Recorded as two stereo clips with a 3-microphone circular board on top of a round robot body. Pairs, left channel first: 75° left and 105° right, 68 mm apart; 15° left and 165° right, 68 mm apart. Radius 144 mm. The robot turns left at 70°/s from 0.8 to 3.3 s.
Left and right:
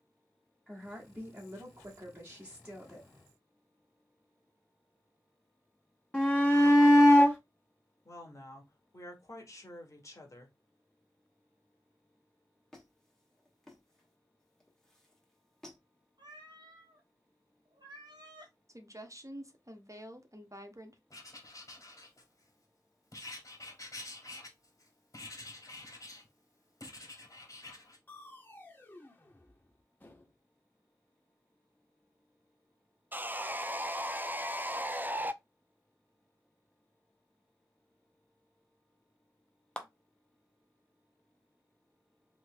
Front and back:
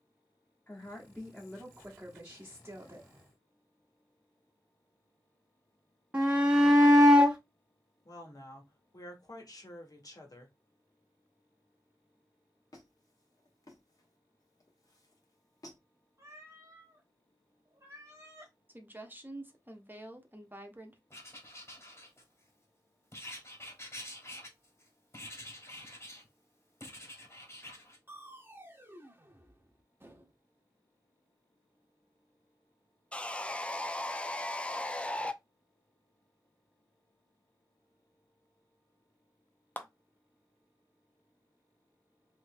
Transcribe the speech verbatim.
Her heart beat a little quicker, but she stilled it. Well now, we are quite sure of each other. Suggestions, a veiled and vibrant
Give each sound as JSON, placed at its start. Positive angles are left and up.
{"t": 0.7, "sound": "a woman speaking", "azimuth_deg": -40, "distance_m": 1.4}
{"t": 6.1, "sound": "a shout", "azimuth_deg": 140, "distance_m": 1.1}
{"t": 8.1, "sound": "a woman speaking", "azimuth_deg": 35, "distance_m": 1.5}
{"t": 12.7, "sound": "a squeak", "azimuth_deg": -10, "distance_m": 1.5}
{"t": 16.2, "sound": "a cat meowing", "azimuth_deg": -115, "distance_m": 1.1}
{"t": 18.7, "sound": "a woman speaking", "azimuth_deg": -115, "distance_m": 1.0}
{"t": 21.1, "sound": "writing", "azimuth_deg": 55, "distance_m": 2.0}
{"t": 28.1, "sound": "crushing", "azimuth_deg": 135, "distance_m": 0.8}
{"t": 33.1, "sound": "sawing", "azimuth_deg": -55, "distance_m": 0.5}
{"t": 39.8, "sound": "a clap", "azimuth_deg": 15, "distance_m": 0.9}